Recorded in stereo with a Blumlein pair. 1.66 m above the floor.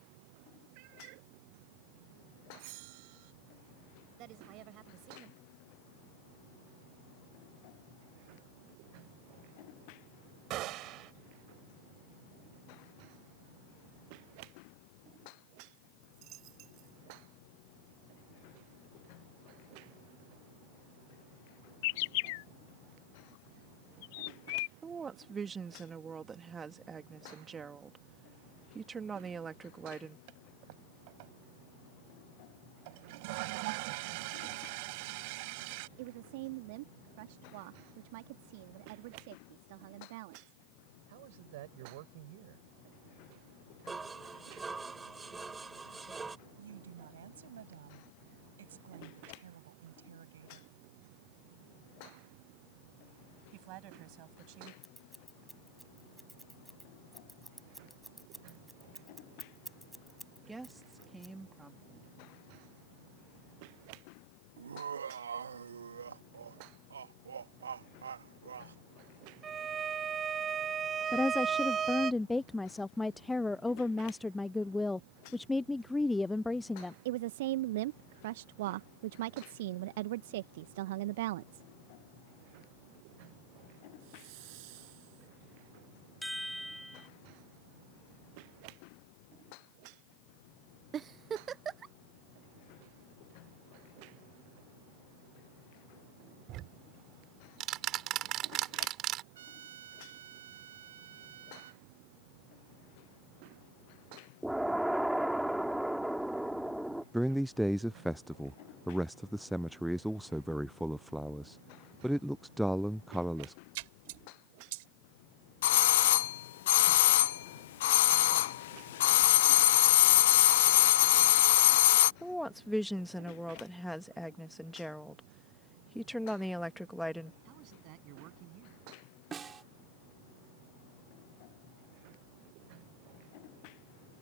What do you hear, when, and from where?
0.8 s a cat meowing: 45° right
2.6 s a bell: 45° right
4.2 s a woman speaking: 40° right
10.5 s a gunshot: 35° right
16.0 s a dropped coin: 35° right
21.8 s a bird: 50° left
24.8 s a woman speaking: 20° right
30.3 s a toilet flushing: 45° right
36.0 s a woman speaking: 50° right
41.1 s a man speaking: 50° right
43.9 s dishes clattering: 15° right
46.6 s a woman speaking: 65° right
53.5 s a woman speaking: 40° right
54.8 s scissors: 5° right
60.4 s a woman speaking: 10° right
64.6 s laughter: 70° right
69.4 s a violin: 20° right
71.1 s a woman speaking: 5° left
77.0 s a woman speaking: 55° right
84.0 s a hiss: 45° right
86.2 s a chime: straight ahead
90.9 s a giggle: 25° right
96.5 s ticking: 35° right
99.3 s a trumpet: 60° right
104.4 s an explosion: 5° right
107.1 s a man speaking: straight ahead
113.8 s a splash: 50° right
115.6 s a doorbell: 55° left
122.2 s a woman speaking: straight ahead
127.5 s a man speaking: 40° right
129.3 s a snare drum: 20° right